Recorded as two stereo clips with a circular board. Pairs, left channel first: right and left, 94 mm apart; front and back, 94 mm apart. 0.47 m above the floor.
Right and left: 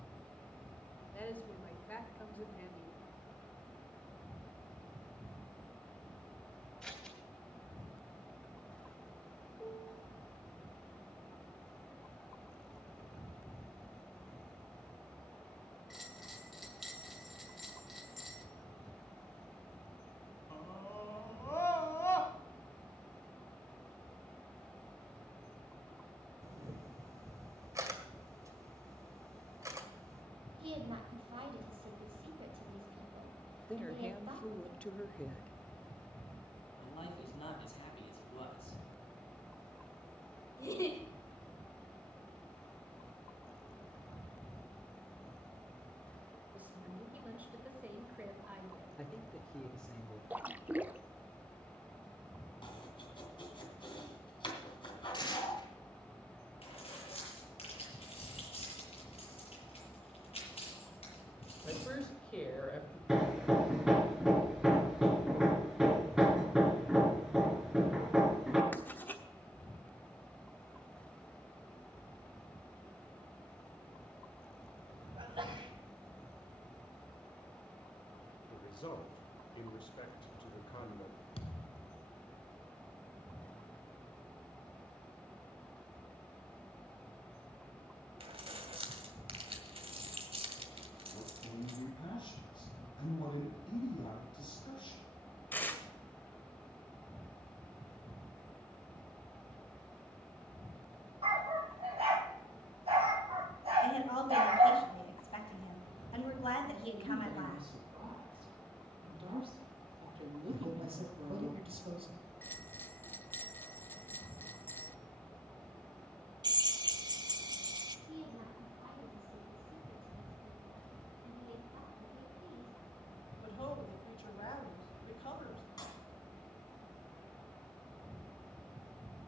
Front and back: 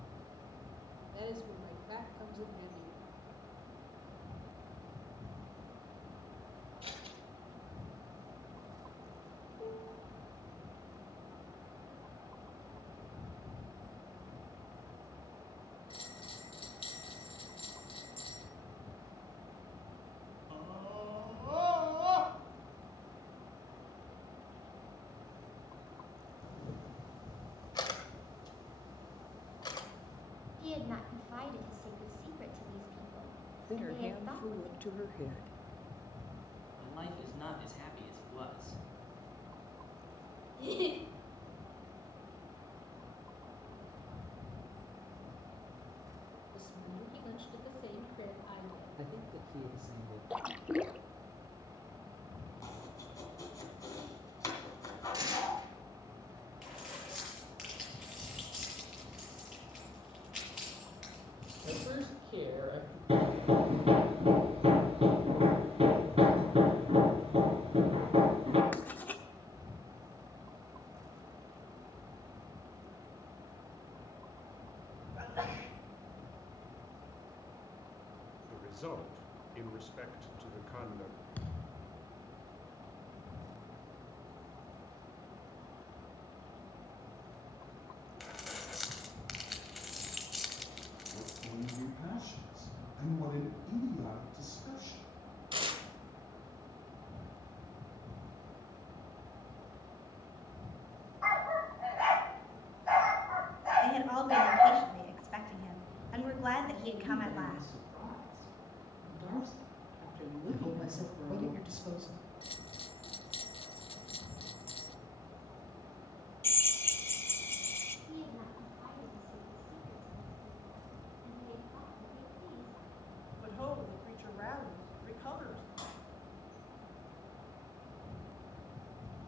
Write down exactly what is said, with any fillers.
That is when my cat comes in handy. He had not confided the simple secret to these people. Then her hand flew up to her head. Life is not as happy as it was. This morning we lunched at the same crib I live. I think that he is the same way. My first care after the result in respect to the conduct. What angry passions, and what an idiotic discussion. They had all been impatiently expecting him, and were glad that he had come at last. Darcy, after looking myself for at your disposal. He had not confided the simple secret to these people, and he had thought that they pleased. But ho, the creature rallied, recovered.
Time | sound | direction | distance
1.1 | a woman speaking | 160° right | 1.8 m
6.8 | scissors | 175° right | 3.5 m
9.6 | a piano | 15° right | 1.5 m
15.9 | a bell | straight ahead | 2.5 m
20.5 | a scream | 155° right | 3 m
26.4 | a camera shutter | 40° left | 2 m
30.6 | a woman speaking | 100° left | 3 m
33.7 | a woman speaking | 35° right | 0.7 m
36.8 | a man speaking | 80° right | 3.5 m
40.6 | a giggle | 140° right | 2.5 m
46.5 | a woman speaking | 20° left | 2 m
49.0 | a man speaking | 170° right | 1.0 m
50.3 | a splash | 130° left | 0.5 m
52.6 | chopping | 55° right | 3 m
55.1 | tearing paper | 130° right | 3.5 m
56.6 | keys jangling | 90° right | 7 m
61.6 | a woman speaking | 170° right | 1.9 m
63.1 | hammering | 175° left | 3 m
68.7 | writing | 45° right | 1.2 m
75.2 | a sneeze | 120° left | 3.5 m
78.5 | a man speaking | 90° right | 1.5 m
81.4 | a thud | 75° right | 1.1 m
88.2 | keys jangling | 90° left | 1.9 m
91.1 | a man speaking | 55° right | 8 m
95.5 | tearing paper | 160° right | 1.6 m
101.2 | a dog barking | 100° left | 5.5 m
103.8 | a woman speaking | 85° right | 3.5 m
107.0 | a woman speaking | 120° left | 7 m
110.5 | a man speaking | 100° left | 2.5 m
112.4 | a bell | 20° right | 0.5 m
116.4 | a drill | 60° left | 0.9 m
118.1 | a woman speaking | 115° left | 4 m
123.4 | a woman speaking | 70° right | 2.5 m
125.8 | a pop | 45° right | 5.5 m